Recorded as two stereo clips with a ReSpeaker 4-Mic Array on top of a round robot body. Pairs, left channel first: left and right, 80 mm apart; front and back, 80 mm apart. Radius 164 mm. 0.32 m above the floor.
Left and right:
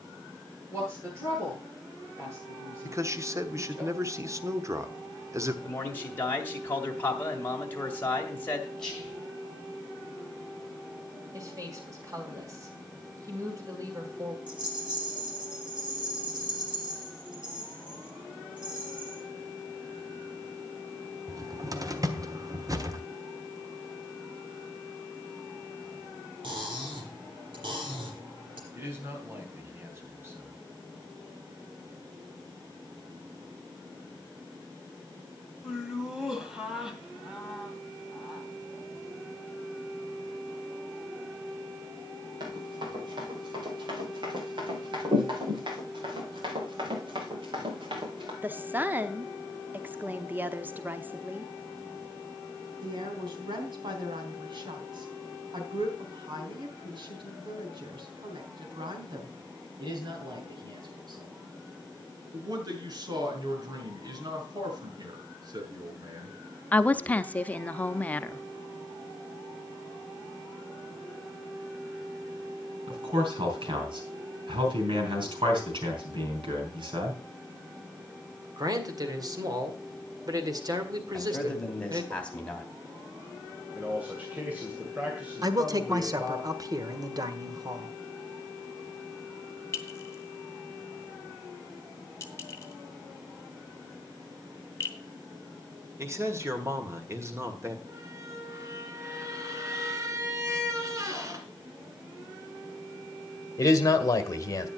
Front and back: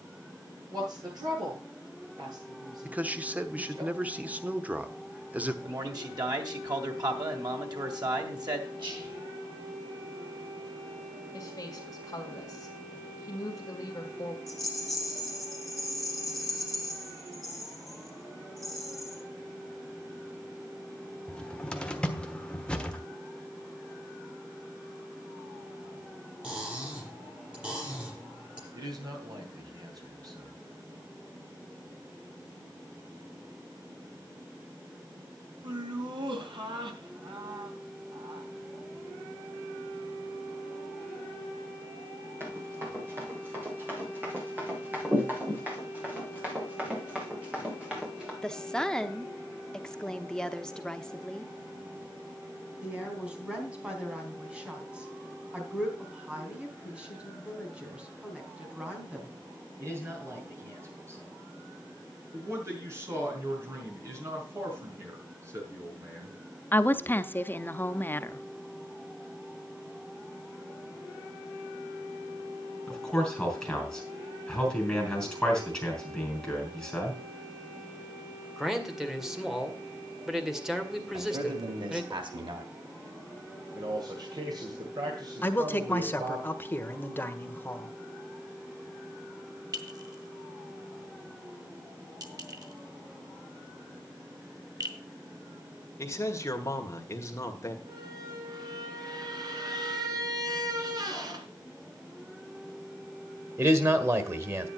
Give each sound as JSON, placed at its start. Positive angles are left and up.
{"t": 0.7, "sound": "a woman speaking", "azimuth_deg": -150, "distance_m": 9.0}
{"t": 2.9, "sound": "a man speaking", "azimuth_deg": -120, "distance_m": 1.4}
{"t": 5.7, "sound": "a man speaking", "azimuth_deg": 155, "distance_m": 2.0}
{"t": 8.8, "sound": "whispering", "azimuth_deg": 170, "distance_m": 4.5}
{"t": 11.3, "sound": "a woman speaking", "azimuth_deg": -50, "distance_m": 2.5}
{"t": 14.5, "sound": "a rattle", "azimuth_deg": -90, "distance_m": 3.0}
{"t": 21.3, "sound": "a cupboard door", "azimuth_deg": -75, "distance_m": 1.6}
{"t": 26.4, "sound": "cutlery clinking", "azimuth_deg": -105, "distance_m": 7.0}
{"t": 28.7, "sound": "a man speaking", "azimuth_deg": -150, "distance_m": 4.0}
{"t": 35.6, "sound": "laughter", "azimuth_deg": -170, "distance_m": 3.0}
{"t": 42.4, "sound": "running footsteps", "azimuth_deg": -120, "distance_m": 7.5}
{"t": 48.4, "sound": "a woman speaking", "azimuth_deg": -70, "distance_m": 1.2}
{"t": 52.8, "sound": "a woman speaking", "azimuth_deg": -105, "distance_m": 3.5}
{"t": 59.8, "sound": "a man speaking", "azimuth_deg": -125, "distance_m": 6.0}
{"t": 62.3, "sound": "a man speaking", "azimuth_deg": -125, "distance_m": 4.5}
{"t": 66.7, "sound": "a woman speaking", "azimuth_deg": 40, "distance_m": 1.0}
{"t": 72.9, "sound": "a man speaking", "azimuth_deg": -85, "distance_m": 5.0}
{"t": 78.6, "sound": "a man speaking", "azimuth_deg": -95, "distance_m": 2.5}
{"t": 81.1, "sound": "a man speaking", "azimuth_deg": 165, "distance_m": 3.0}
{"t": 83.7, "sound": "a man speaking", "azimuth_deg": -160, "distance_m": 2.5}
{"t": 85.4, "sound": "a man speaking", "azimuth_deg": -65, "distance_m": 1.6}
{"t": 89.7, "sound": "a clink", "azimuth_deg": 145, "distance_m": 1.9}
{"t": 96.0, "sound": "a man speaking", "azimuth_deg": -45, "distance_m": 2.0}
{"t": 97.9, "sound": "a squeak", "azimuth_deg": -140, "distance_m": 1.8}
{"t": 103.6, "sound": "a man speaking", "azimuth_deg": 130, "distance_m": 1.8}